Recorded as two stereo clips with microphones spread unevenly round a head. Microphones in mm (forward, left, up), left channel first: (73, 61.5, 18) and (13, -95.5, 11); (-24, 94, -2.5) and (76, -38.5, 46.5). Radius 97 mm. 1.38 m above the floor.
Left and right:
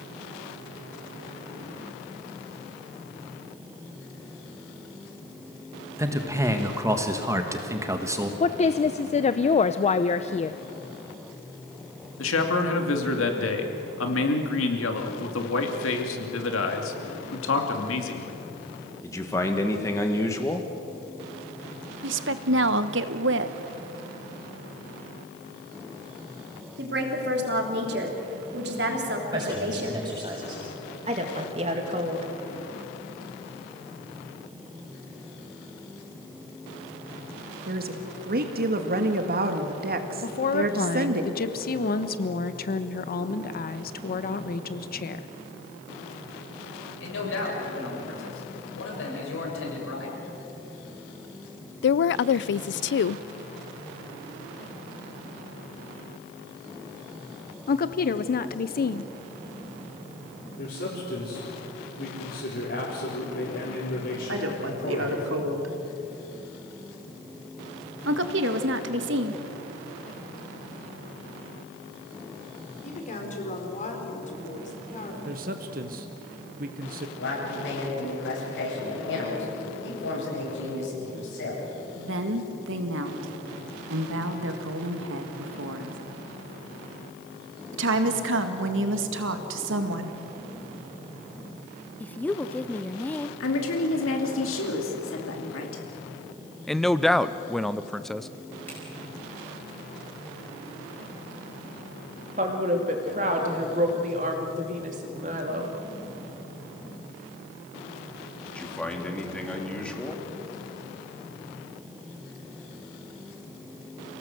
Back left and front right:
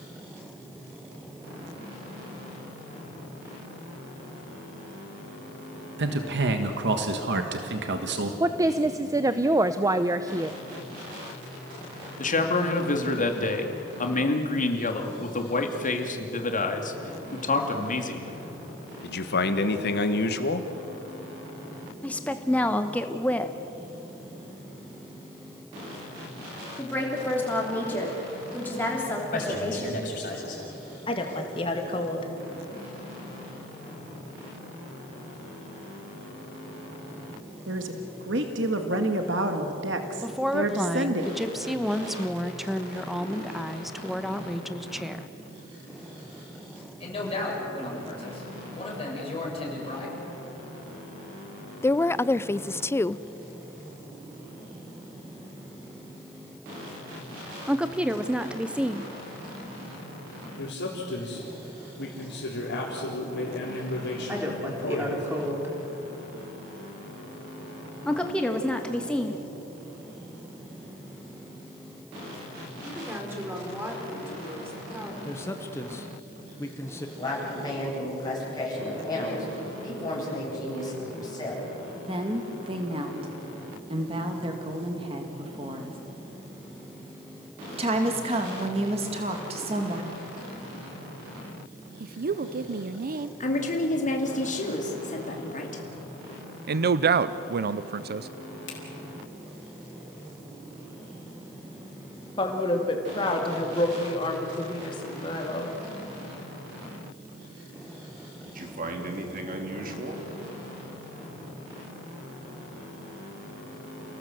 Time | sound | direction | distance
6.0 | a man speaking | 35° right | 1.5 m
8.4 | a woman speaking | 15° left | 0.7 m
12.2 | a man speaking | 85° left | 2.5 m
19.0 | a man speaking | 145° left | 1.6 m
22.0 | a woman speaking | 145° right | 0.9 m
26.8 | a woman speaking | 150° right | 3 m
29.3 | a man speaking | straight behind | 6.5 m
31.1 | a woman speaking | 170° right | 2.5 m
37.7 | a woman speaking | 80° right | 1.6 m
40.2 | a woman speaking | 35° left | 1.3 m
47.0 | a man speaking | 70° left | 8 m
51.8 | a woman speaking | 55° left | 0.5 m
57.7 | a woman speaking | 35° left | 0.7 m
60.6 | a man speaking | 105° left | 4.5 m
64.3 | a woman speaking | 130° right | 3.5 m
68.0 | a woman speaking | 145° right | 1.5 m
72.8 | a woman speaking | 25° left | 5 m
75.2 | a man speaking | 160° right | 0.9 m
77.2 | a man speaking | 60° left | 10 m
82.0 | a woman speaking | 120° right | 2 m
87.7 | a woman speaking | 115° right | 2 m
92.0 | a woman speaking | 10° right | 0.8 m
93.4 | a woman speaking | 80° left | 2.5 m
96.7 | a man speaking | 20° right | 0.6 m
98.7 | a finger snap | 150° left | 5 m
102.4 | a woman speaking | 165° right | 2.5 m
108.5 | a man speaking | 15° right | 3.5 m